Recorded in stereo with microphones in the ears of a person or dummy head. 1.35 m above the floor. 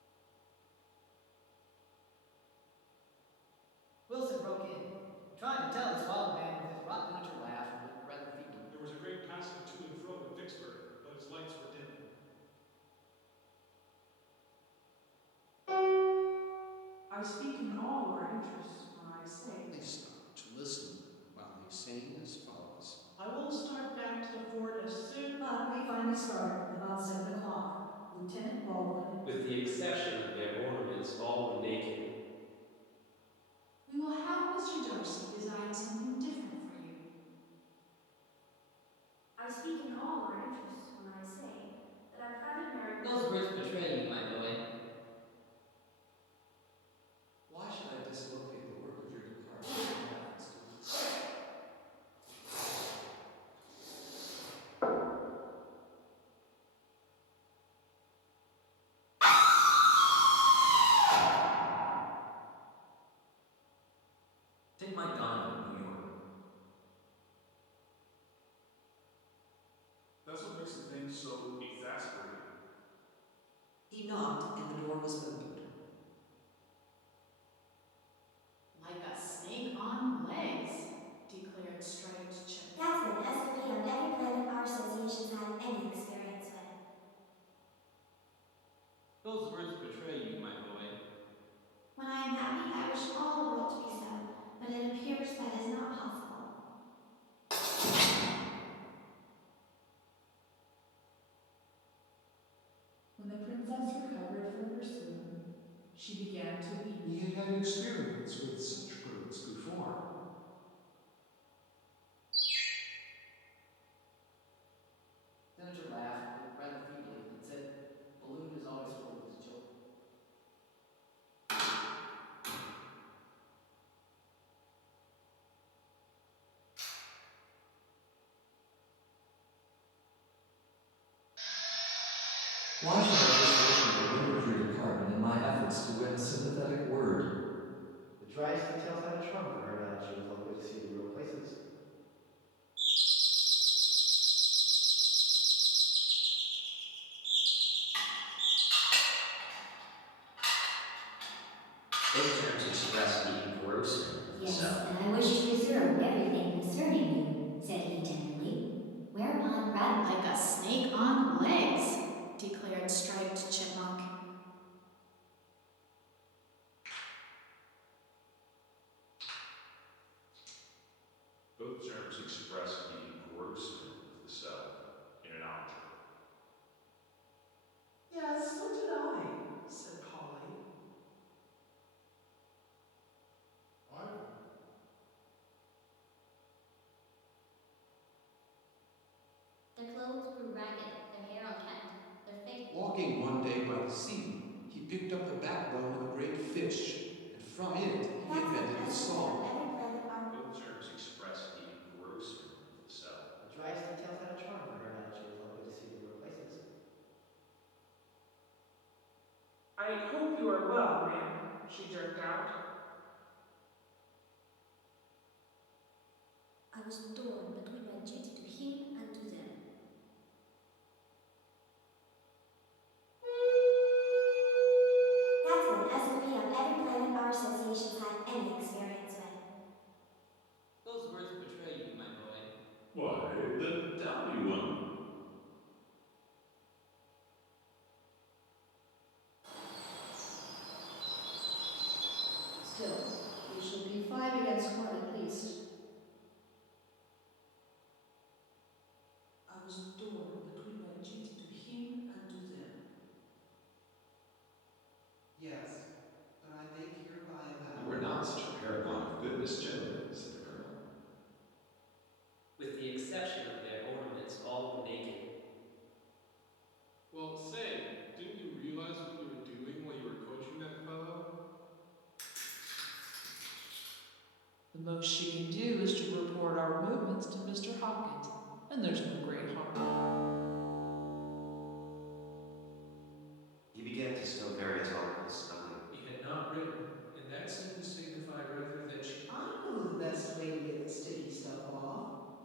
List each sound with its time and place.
4.1 s a man speaking: 5° right (ahead or behind), 0.8 m
7.1 s a man speaking: 5° left (ahead or behind), 0.7 m
8.7 s a man speaking: centre (ahead or behind), 1.3 m
15.7 s a piano: 60° left (ahead or behind), 1.6 m
17.1 s a woman speaking: 25° right (ahead or behind), 1.7 m
19.7 s a man speaking: 55° left (ahead or behind), 0.6 m
23.2 s a woman speaking: 30° left (ahead or behind), 1.7 m
25.4 s a woman speaking: 25° left (ahead or behind), 1.2 m
29.2 s a man speaking: 30° left (ahead or behind), 1.6 m
33.9 s a woman speaking: 25° right (ahead or behind), 1.2 m
39.4 s a woman speaking: 80° left, 2.0 m
43.0 s a man speaking: 50° left (ahead or behind), 1.8 m
47.5 s a man speaking: 20° right (ahead or behind), 0.6 m
49.6 s a zipper: 70° left (ahead or behind), 1.5 m
54.8 s knocking: 20° left (ahead or behind), 0.5 m
59.2 s a scream: 85° left, 1.7 m
64.8 s a man speaking: 80° left, 0.7 m
70.3 s a man speaking: 45° left (ahead or behind), 0.8 m
73.9 s a woman speaking: 70° left (ahead or behind), 1.0 m
78.7 s a woman speaking: 5° left (ahead or behind), 1.6 m
82.8 s a woman speaking: 40° left (ahead or behind), 1.6 m
89.2 s a man speaking: 10° right (ahead or behind), 0.7 m
92.0 s a woman speaking: 65° left (ahead or behind), 1.0 m
97.5 s writing: 25° left (ahead or behind), 1.2 m
103.2 s a woman speaking: 5° right (ahead or behind), 0.9 m
107.0 s a woman speaking: 60° left (ahead or behind), 0.5 m
112.3 s a ringtone: 10° right (ahead or behind), 1.8 m
115.6 s a man speaking: 60° left (ahead or behind), 1.1 m
121.5 s a cupboard door: 60° right (ahead or behind), 0.7 m
126.8 s a camera shutter: 65° left (ahead or behind), 1.7 m
131.4 s a drill: 30° right (ahead or behind), 0.8 m
132.8 s a man speaking: 25° right (ahead or behind), 1.4 m
138.2 s a man speaking: 40° right (ahead or behind), 1.4 m
142.8 s a doorbell: 35° right (ahead or behind), 0.8 m
147.9 s dishes clattering: 10° left (ahead or behind), 0.9 m
152.1 s a man speaking: 75° left (ahead or behind), 1.4 m
154.3 s a woman speaking: 15° right (ahead or behind), 1.4 m
160.0 s a woman speaking: 45° right (ahead or behind), 0.5 m
166.8 s a pop: 35° left (ahead or behind), 1.2 m
171.6 s a man speaking: 30° left (ahead or behind), 1.5 m
178.1 s a woman speaking: 70° left (ahead or behind), 1.8 m
183.9 s a man speaking: 45° left (ahead or behind), 1.7 m
189.8 s a woman speaking: 80° right, 0.8 m
192.7 s a man speaking: 50° right (ahead or behind), 0.8 m
198.3 s a woman speaking: 25° right (ahead or behind), 0.9 m
200.3 s a man speaking: 5° left (ahead or behind), 1.7 m
203.4 s a man speaking: 40° right (ahead or behind), 1.3 m
209.8 s a woman speaking: 15° right (ahead or behind), 1.1 m
216.7 s a woman speaking: 75° right (ahead or behind), 0.6 m
223.2 s a flute: 85° left, 1.9 m
225.4 s a woman speaking: 15° left (ahead or behind), 1.7 m
230.8 s a man speaking: 20° left (ahead or behind), 0.6 m
232.9 s a man speaking: 65° left (ahead or behind), 1.9 m
239.4 s a bird: 35° right (ahead or behind), 0.9 m
242.6 s a woman speaking: 20° right (ahead or behind), 1.0 m
249.5 s a woman speaking: 35° left (ahead or behind), 1.5 m
255.4 s a woman speaking: 40° left (ahead or behind), 1.6 m
257.8 s a man speaking: 5° right (ahead or behind), 1.1 m
262.6 s a man speaking: 85° left, 1.0 m
267.1 s a man speaking: 10° left (ahead or behind), 0.7 m
272.2 s a crack: 70° left (ahead or behind), 1.1 m
274.7 s a woman speaking: 50° right (ahead or behind), 0.6 m
279.8 s a guitar: 55° right (ahead or behind), 0.6 m
283.7 s a man speaking: 15° right (ahead or behind), 0.9 m
285.9 s a man speaking: 65° left (ahead or behind), 1.4 m
289.3 s a woman speaking: 30° right (ahead or behind), 1.4 m